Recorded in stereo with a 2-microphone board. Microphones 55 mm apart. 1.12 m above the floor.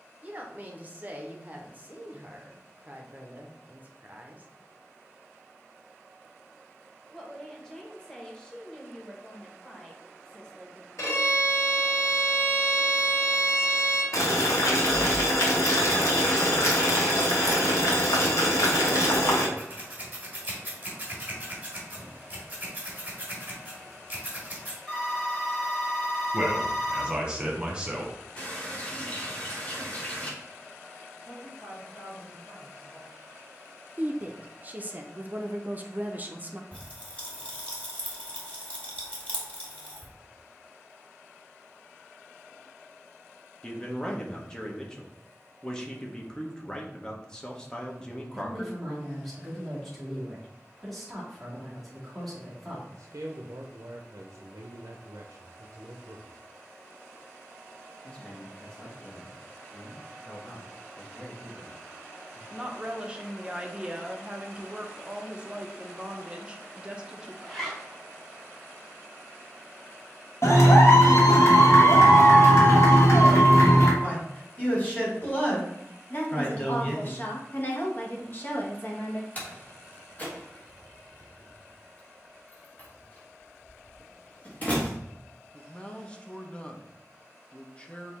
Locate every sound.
0.2 s a woman speaking: 30° right (ahead or behind), 0.7 m
7.1 s a woman speaking: 15° left (ahead or behind), 1.1 m
11.0 s a violin: 70° left (ahead or behind), 2 m
14.1 s boiling: 75° left (ahead or behind), 1.1 m
19.6 s scissors: 35° right (ahead or behind), 1.4 m
24.9 s a phone ringing: 5° right (ahead or behind), 1.4 m
26.3 s a man speaking: 15° right (ahead or behind), 1.0 m
28.4 s a running tap: 20° left (ahead or behind), 1.8 m
31.2 s a woman speaking: 40° left (ahead or behind), 1.9 m
34.0 s a woman speaking: 30° right (ahead or behind), 0.5 m
36.7 s a pop: 25° left (ahead or behind), 1.4 m
43.6 s a man speaking: 10° left (ahead or behind), 0.9 m
48.3 s a woman speaking: centre (ahead or behind), 2 m
52.9 s a man speaking: 65° right (ahead or behind), 0.5 m
58.0 s a man speaking: 10° left (ahead or behind), 1.4 m
62.5 s a woman speaking: 20° right (ahead or behind), 0.7 m
67.4 s a zipper: 5° right (ahead or behind), 1.5 m
70.4 s a clap: 55° left (ahead or behind), 1.3 m
74.0 s a man speaking: 30° left (ahead or behind), 1.7 m
76.1 s a woman speaking: 35° left (ahead or behind), 1.2 m
79.3 s a door slam: 25° left (ahead or behind), 1.5 m
85.5 s a man speaking: 20° left (ahead or behind), 0.7 m